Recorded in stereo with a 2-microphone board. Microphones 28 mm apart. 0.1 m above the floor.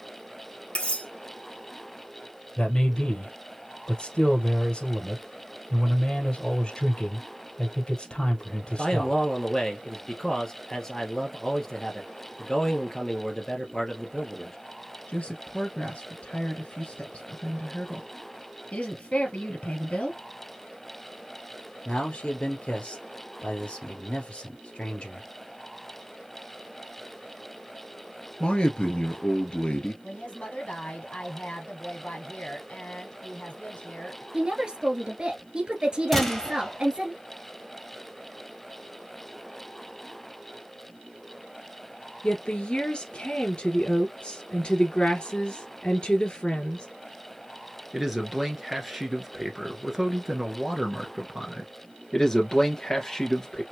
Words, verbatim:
That may be, but still there is a limit, and when a man is always drinking, I think it's time for him to stop. I am long on the way, it is because, as I love always to have it, the going and coming were the better part of the pilgrimage. Joseph Poorgrass retired a few steps behind the hurdle. It isn't fair for you to pay the bill. Now she had been kissed by this magnificent stranger. My opinion, old lady. When his mother died, I had the boy brought here, and he has lived here. He never scolded a bit. He put the tea down himself and said... Yet the years came to the oaks, and to the grasses, and to the friends. It is a blank half-sheet of paper, without even a watermark upon it. It is a blank half-sheet of paper.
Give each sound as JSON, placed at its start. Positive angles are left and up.
{"t": 0.8, "sound": "cutlery clinking", "side_deg": 45, "distance_m": 1.2}
{"t": 2.6, "sound": "a man speaking", "side_deg": 30, "distance_m": 2.0}
{"t": 8.7, "sound": "a man speaking", "side_deg": 15, "distance_m": 1.6}
{"t": 15.1, "sound": "a woman speaking", "side_deg": 45, "distance_m": 2.5}
{"t": 18.7, "sound": "a woman speaking", "side_deg": 50, "distance_m": 2.5}
{"t": 21.9, "sound": "a man speaking", "side_deg": 45, "distance_m": 1.9}
{"t": 28.4, "sound": "a man speaking", "side_deg": 40, "distance_m": 1.4}
{"t": 30.0, "sound": "a woman speaking", "side_deg": 50, "distance_m": 2.5}
{"t": 34.3, "sound": "a woman speaking", "side_deg": -30, "distance_m": 1.4}
{"t": 36.1, "sound": "a gunshot", "side_deg": 10, "distance_m": 1.2}
{"t": 42.2, "sound": "a woman speaking", "side_deg": 40, "distance_m": 1.5}
{"t": 47.9, "sound": "a man speaking", "side_deg": -5, "distance_m": 1.3}
{"t": 52.1, "sound": "a man speaking", "side_deg": 20, "distance_m": 1.6}